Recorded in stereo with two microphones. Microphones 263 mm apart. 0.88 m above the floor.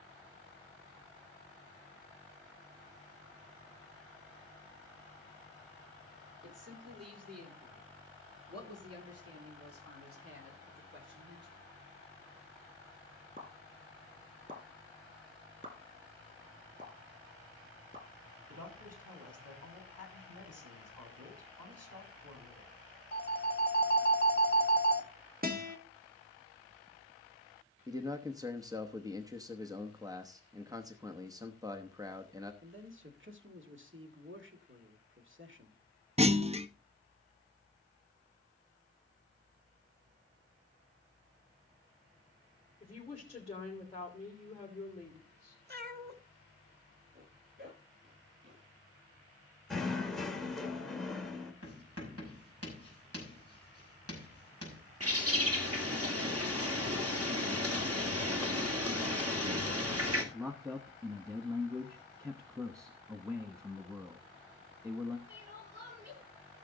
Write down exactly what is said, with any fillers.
It simply leaves the inquiry. What was the understanding Rose Founders had of the question mentioned? The doctors tell us that all patent medicines are built on a stock formula. He did not concern himself with the interests of his own class, and consequently some thought him proud and up. And then Sir Tristram was received worshipfully with procession. If you wish to dine without me, you have your ladies. Locked up in a dead language, kept close, away from the world. They were like...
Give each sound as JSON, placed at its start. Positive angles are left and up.
{"t": 6.4, "sound": "a man speaking", "side_deg": -75, "distance_m": 3.5}
{"t": 13.4, "sound": "a pop", "side_deg": -30, "distance_m": 2.0}
{"t": 18.5, "sound": "a woman speaking", "side_deg": -75, "distance_m": 5.0}
{"t": 23.1, "sound": "a phone ringing", "side_deg": 40, "distance_m": 0.8}
{"t": 25.4, "sound": "a guitar", "side_deg": -35, "distance_m": 1.9}
{"t": 27.9, "sound": "a man speaking", "side_deg": -15, "distance_m": 1.0}
{"t": 32.6, "sound": "a man speaking", "side_deg": -50, "distance_m": 2.0}
{"t": 36.2, "sound": "a clunk", "side_deg": -25, "distance_m": 0.7}
{"t": 42.8, "sound": "a woman speaking", "side_deg": 25, "distance_m": 3.0}
{"t": 45.7, "sound": "a cat meowing", "side_deg": -40, "distance_m": 1.1}
{"t": 47.1, "sound": "a zipper", "side_deg": -50, "distance_m": 7.0}
{"t": 49.7, "sound": "knocking", "side_deg": 0, "distance_m": 2.0}
{"t": 51.6, "sound": "writing", "side_deg": -70, "distance_m": 5.5}
{"t": 55.0, "sound": "a bird", "side_deg": -70, "distance_m": 2.0}
{"t": 60.3, "sound": "a man speaking", "side_deg": -10, "distance_m": 1.1}
{"t": 65.3, "sound": "crying", "side_deg": -80, "distance_m": 10.0}